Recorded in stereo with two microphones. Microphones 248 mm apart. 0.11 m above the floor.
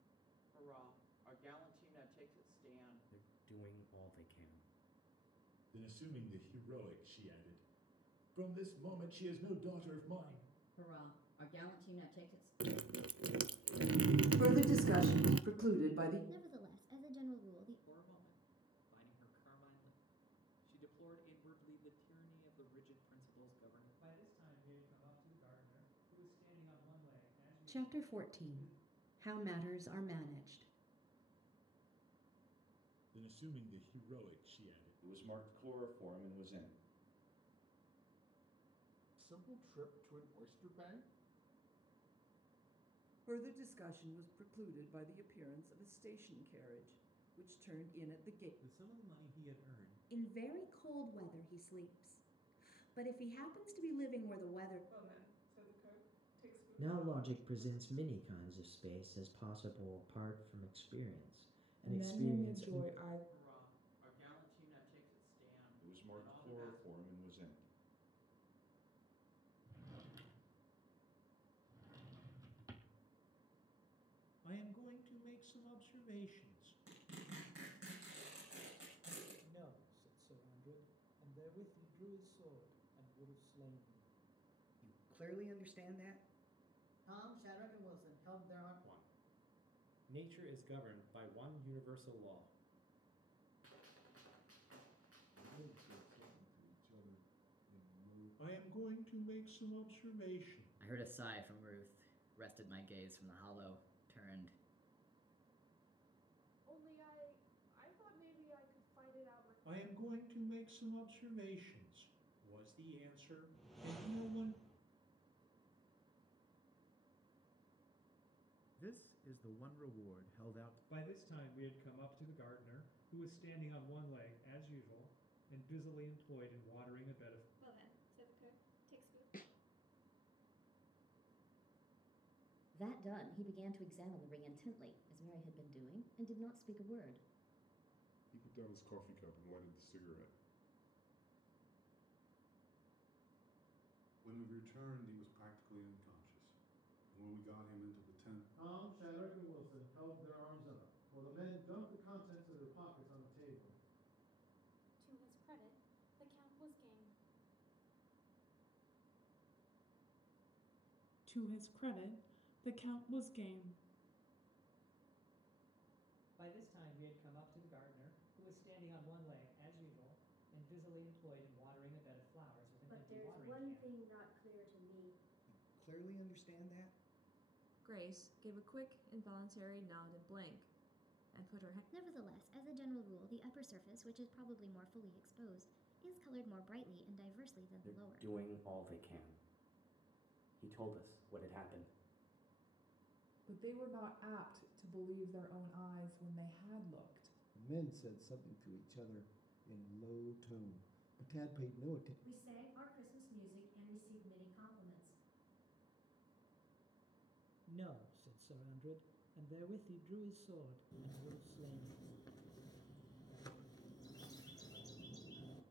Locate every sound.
0.5 s a woman speaking: 5° right (ahead or behind), 6 m
3.1 s a man speaking: 55° left (ahead or behind), 1.9 m
5.7 s a man speaking: 60° right (ahead or behind), 5 m
10.8 s a woman speaking: 55° left (ahead or behind), 3 m
12.6 s dripping: 65° right (ahead or behind), 0.6 m
14.4 s a woman speaking: 55° right (ahead or behind), 4.5 m
16.3 s a woman speaking: 15° right (ahead or behind), 1.4 m
17.9 s a man speaking: 60° left (ahead or behind), 3.5 m
24.0 s a man speaking: 65° right (ahead or behind), 7.5 m
27.7 s a woman speaking: 15° right (ahead or behind), 1.7 m
33.1 s a man speaking: 25° right (ahead or behind), 1.6 m
35.0 s a man speaking: 35° right (ahead or behind), 4.5 m
39.2 s a man speaking: 25° right (ahead or behind), 3.5 m
43.3 s a woman speaking: 10° right (ahead or behind), 2.0 m
48.6 s a man speaking: 15° right (ahead or behind), 1.5 m
50.1 s a woman speaking: 40° left (ahead or behind), 2 m
54.9 s a woman speaking: 50° right (ahead or behind), 9.5 m
56.8 s a man speaking: 25° right (ahead or behind), 1.3 m
61.8 s a woman speaking: 30° right (ahead or behind), 1.5 m
63.3 s a woman speaking: 65° right (ahead or behind), 7.5 m
65.8 s a man speaking: 35° right (ahead or behind), 3.5 m
69.7 s a drawer: 15° right (ahead or behind), 1.8 m
74.4 s a man speaking: 30° left (ahead or behind), 1.9 m
76.9 s tearing paper: 65° right (ahead or behind), 9 m
79.4 s a man speaking: 15° right (ahead or behind), 3 m
84.8 s a man speaking: 5° right (ahead or behind), 2.5 m
87.1 s a man speaking: 60° right (ahead or behind), 5 m
88.8 s a man speaking: 55° right (ahead or behind), 2 m
93.6 s a gunshot: 65° right (ahead or behind), 3.5 m
95.3 s a man speaking: 65° right (ahead or behind), 3.5 m
98.4 s a man speaking: 60° left (ahead or behind), 3.5 m
100.8 s a man speaking: 10° right (ahead or behind), 1.5 m
106.7 s a woman speaking: 15° right (ahead or behind), 5.5 m
109.7 s a man speaking: 50° right (ahead or behind), 3.5 m
113.5 s a whoosh: centre (ahead or behind), 1.8 m
118.8 s a man speaking: 10° left (ahead or behind), 1.1 m
120.9 s a man speaking: 50° left (ahead or behind), 2 m
127.6 s a woman speaking: 65° right (ahead or behind), 2.5 m
129.3 s a snare drum: 35° left (ahead or behind), 1.2 m
132.7 s a woman speaking: 5° left (ahead or behind), 2.5 m
138.3 s a man speaking: 40° left (ahead or behind), 3 m
144.2 s a man speaking: 50° right (ahead or behind), 5 m
148.6 s a man speaking: 80° right, 9.5 m
155.0 s a woman speaking: 20° right (ahead or behind), 3.5 m
161.3 s a woman speaking: 25° left (ahead or behind), 1.4 m
166.4 s a man speaking: 15° right (ahead or behind), 3.5 m
172.9 s a woman speaking: 80° right, 7 m
175.5 s a man speaking: 30° left (ahead or behind), 2 m
177.8 s a woman speaking: 15° right (ahead or behind), 1.1 m
181.9 s a woman speaking: centre (ahead or behind), 1.2 m
187.8 s a man speaking: 10° right (ahead or behind), 3.5 m
193.5 s a woman speaking: 15° right (ahead or behind), 2 m
197.6 s a man speaking: 15° left (ahead or behind), 2.5 m
202.2 s a woman speaking: 65° right (ahead or behind), 10 m
207.7 s a man speaking: 25° right (ahead or behind), 1.2 m
210.9 s a bird: 15° left (ahead or behind), 1.6 m